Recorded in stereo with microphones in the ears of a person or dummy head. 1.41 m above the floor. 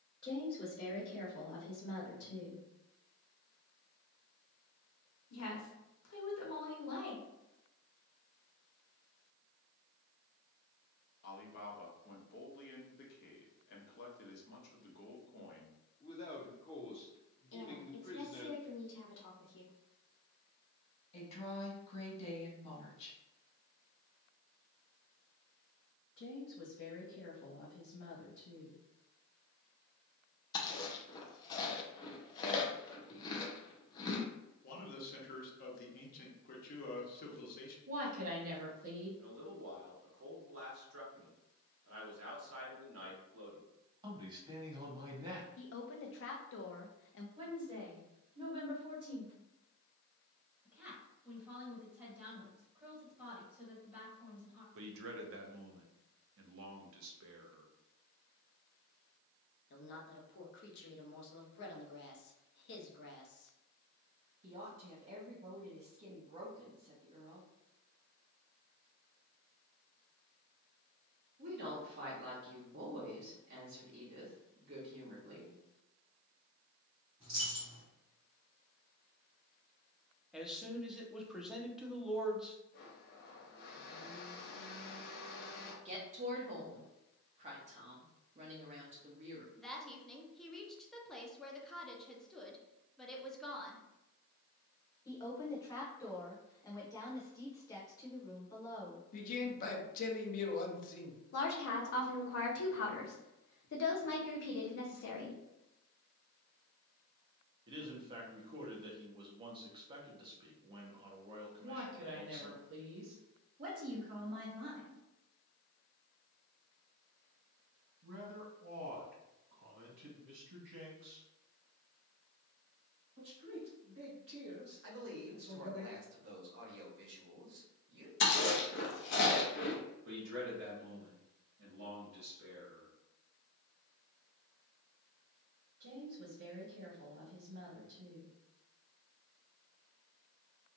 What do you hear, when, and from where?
0.2 s a woman speaking: 25° left (ahead or behind), 1.1 m; by 2.6 s 70° left (ahead or behind), 1.4 m
5.3 s a woman speaking: 80° left, 1.1 m
11.2 s a man speaking: 60° left (ahead or behind), 0.8 m
16.0 s a man speaking: 25° left (ahead or behind), 0.7 m
17.5 s a woman speaking: 70° left (ahead or behind), 1.0 m
21.1 s a woman speaking: 40° left (ahead or behind), 1.4 m
26.2 s a woman speaking: 65° left (ahead or behind), 1.4 m
30.5 s chewing: 20° left (ahead or behind), 0.5 m
34.6 s a man speaking: 55° left (ahead or behind), 0.9 m
37.9 s a woman speaking: 45° right (ahead or behind), 1.1 m
39.2 s a man speaking: 80° right, 1.0 m
44.0 s a man speaking: 20° right (ahead or behind), 1.0 m
45.6 s a woman speaking: 60° left (ahead or behind), 0.5 m
47.4 s a woman speaking: 30° right (ahead or behind), 1.0 m
50.6 s a woman speaking: centre (ahead or behind), 0.9 m
54.8 s a man speaking: 65° right (ahead or behind), 0.5 m
59.7 s a woman speaking: 65° left (ahead or behind), 0.8 m
64.4 s a woman speaking: 40° right (ahead or behind), 1.4 m
71.4 s a woman speaking: 50° right (ahead or behind), 1.0 m
77.2 s a dropped coin: 30° right (ahead or behind), 1.6 m
80.3 s a man speaking: centre (ahead or behind), 0.6 m
82.7 s a blender: 55° left (ahead or behind), 0.8 m
85.8 s a woman speaking: 35° right (ahead or behind), 0.8 m
89.6 s a woman speaking: 10° left (ahead or behind), 0.6 m
95.0 s a woman speaking: 15° left (ahead or behind), 0.8 m
99.1 s a man speaking: 45° left (ahead or behind), 0.7 m
101.3 s a woman speaking: 55° left (ahead or behind), 0.7 m
107.7 s a man speaking: 30° right (ahead or behind), 0.6 m
111.6 s a woman speaking: 65° right (ahead or behind), 0.6 m
113.6 s a woman speaking: 45° right (ahead or behind), 0.7 m
118.0 s a man speaking: 65° right (ahead or behind), 1.4 m
123.2 s a man speaking: 35° right (ahead or behind), 1.3 m
124.8 s a man speaking: 60° right (ahead or behind), 1.1 m
128.2 s chewing: 60° left (ahead or behind), 0.7 m
130.1 s a man speaking: 60° right (ahead or behind), 0.8 m
135.8 s a woman speaking: 65° right (ahead or behind), 1.4 m